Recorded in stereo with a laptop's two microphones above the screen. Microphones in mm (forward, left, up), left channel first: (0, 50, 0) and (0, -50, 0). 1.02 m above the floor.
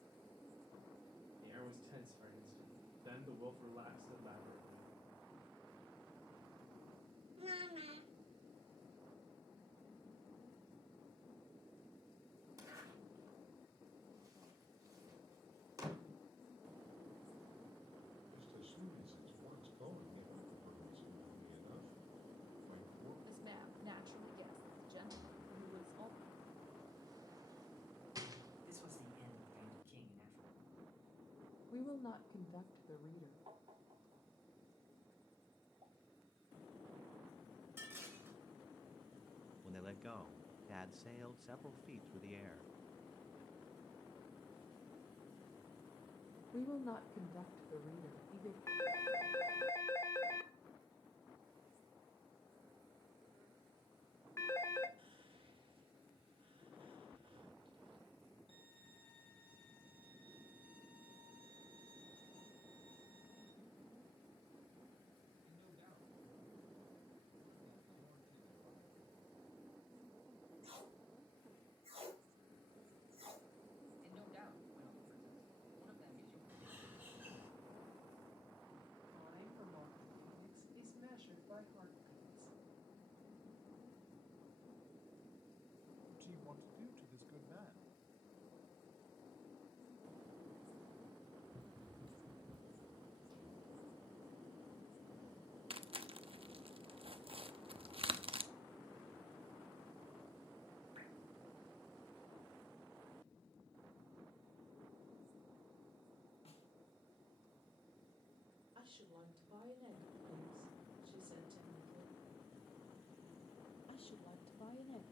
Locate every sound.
1.4 s a man speaking: 50° right (ahead or behind), 1.5 m
7.4 s a child speaking: 75° right (ahead or behind), 1.1 m
12.6 s a zipper: 35° right (ahead or behind), 2.5 m
18.3 s a man speaking: 85° right, 4 m
23.2 s a woman speaking: 50° right (ahead or behind), 1.5 m
25.1 s a rattle: 40° right (ahead or behind), 0.9 m
28.6 s a man speaking: 25° right (ahead or behind), 5 m
31.7 s a woman speaking: 40° left (ahead or behind), 1.2 m
33.5 s tapping: 65° right (ahead or behind), 1.0 m
35.8 s a pop: 75° right (ahead or behind), 2 m
37.8 s dishes clattering: 25° right (ahead or behind), 3 m
39.6 s a man speaking: 5° right (ahead or behind), 0.7 m
46.5 s a woman speaking: 25° left (ahead or behind), 1.1 m
48.7 s a phone ringing: 30° left (ahead or behind), 1.4 m
55.0 s whispering: 60° right (ahead or behind), 1.6 m
58.5 s a violin: 65° right (ahead or behind), 6 m
65.4 s a man speaking: 60° right (ahead or behind), 5 m
70.6 s tape being pulled: 85° right, 5 m
74.0 s a man speaking: 15° right (ahead or behind), 2 m
76.5 s a bird: 20° right (ahead or behind), 4 m
79.1 s a woman speaking: 45° right (ahead or behind), 5 m
86.1 s a man speaking: 25° right (ahead or behind), 0.7 m
91.5 s running footsteps: 50° right (ahead or behind), 1.6 m; by 95.4 s 35° right (ahead or behind), 4 m
95.7 s tearing paper: 65° right (ahead or behind), 0.7 m
101.0 s dripping: 85° right, 5 m
106.5 s a snare drum: 80° left, 1.4 m
108.8 s a woman speaking: 60° right (ahead or behind), 3 m
113.9 s a woman speaking: 70° left (ahead or behind), 1.0 m